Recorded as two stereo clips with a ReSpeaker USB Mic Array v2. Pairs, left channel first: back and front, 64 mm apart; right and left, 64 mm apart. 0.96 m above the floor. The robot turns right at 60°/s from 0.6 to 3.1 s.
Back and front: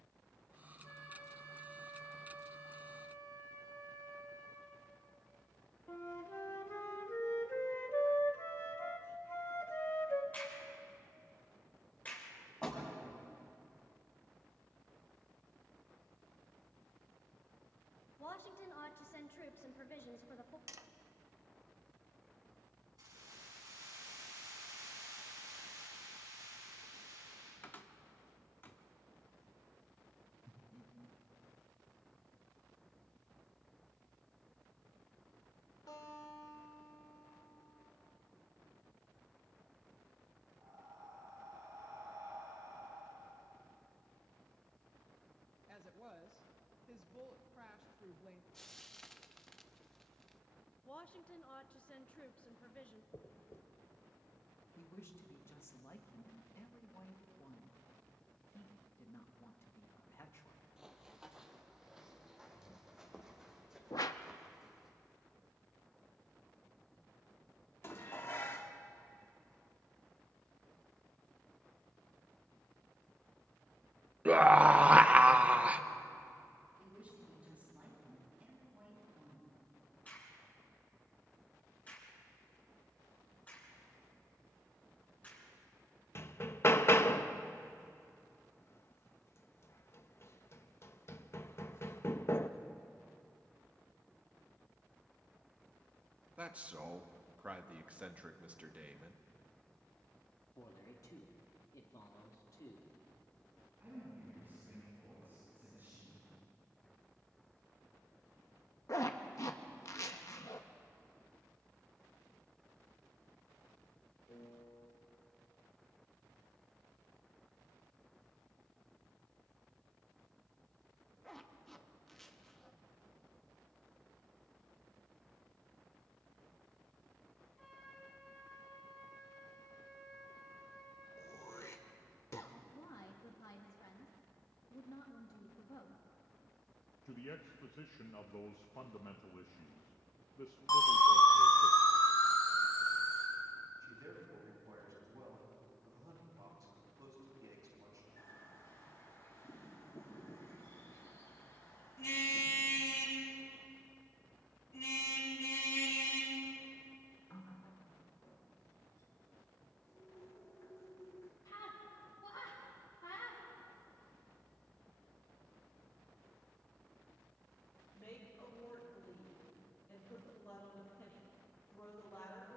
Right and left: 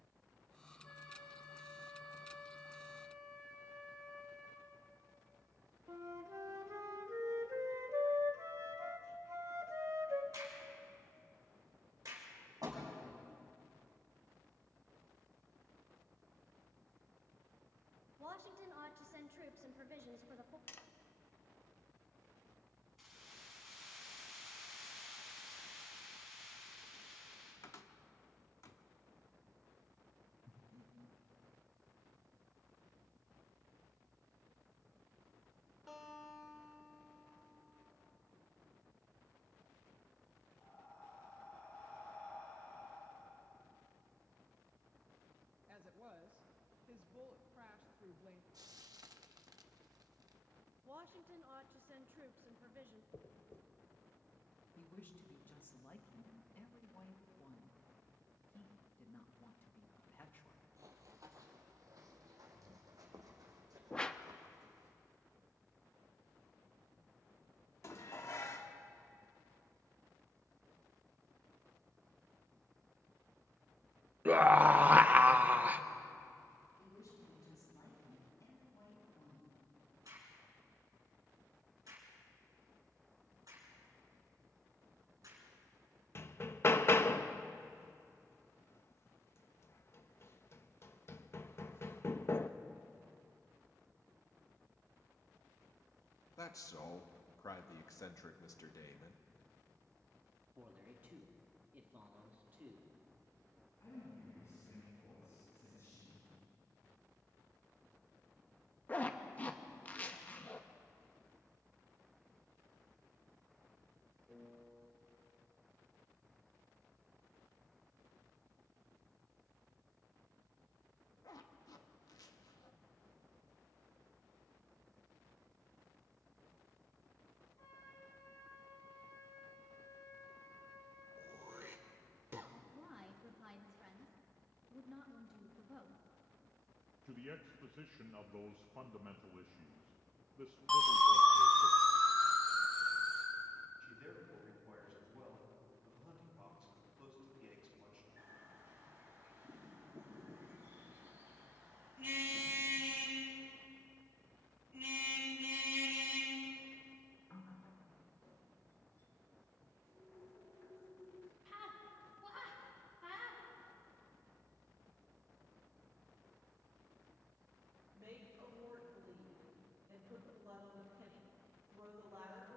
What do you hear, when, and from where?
0.8 s a flute: 145° right, 9 m; by 4.7 s 10° right, 9 m
5.9 s a flute: 130° left, 1.1 m
10.3 s a crack: 115° left, 3.5 m
12.6 s a door slam: 105° left, 5.5 m
18.2 s a woman speaking: 130° left, 1.2 m
20.7 s tapping: 35° right, 0.6 m
23.0 s keys jangling: straight ahead, 7.5 m
27.6 s a cupboard door: 125° right, 1.1 m
30.5 s breathing: 75° left, 4.5 m
35.9 s a guitar: straight behind, 3 m
40.6 s breathing: 25° right, 4.5 m
45.7 s a woman speaking: 65° left, 0.7 m
48.5 s frying: 95° left, 0.7 m
50.9 s a woman speaking: 120° left, 0.6 m
53.1 s a dropped coin: 135° right, 1.2 m
54.8 s a woman speaking: 140° right, 1.6 m
60.8 s running footsteps: 80° left, 1.7 m
63.9 s a whoosh: 165° right, 0.7 m
67.8 s dishes clattering: 130° right, 1.2 m
74.2 s a scream: 50° left, 0.8 m
76.8 s a woman speaking: 70° right, 8.5 m
80.0 s a crack: 115° left, 6 m
86.2 s hammering: 135° right, 0.7 m
96.4 s a man speaking: 65° right, 1.1 m
100.5 s a man speaking: 150° left, 1.7 m
103.8 s a man speaking: 55° right, 8 m
108.9 s a zipper: 150° right, 1.0 m
114.3 s a piano: 175° right, 1.7 m
121.2 s a zipper: 95° right, 1.1 m
127.6 s a flute: 95° right, 7 m
131.2 s throat clearing: 140° left, 1.3 m
132.7 s a woman speaking: 170° left, 1.5 m
137.1 s a man speaking: 155° left, 0.8 m
140.7 s a siren: 170° right, 5 m; by 143.2 s 175° left, 4.5 m
143.8 s a man speaking: 15° left, 8 m
148.2 s a bird: 145° left, 9 m
152.0 s a car horn: 145° left, 8 m
157.3 s a running tap: 140° right, 1.8 m
161.4 s a scream: 175° left, 8.5 m
167.9 s a woman speaking: 125° left, 4.5 m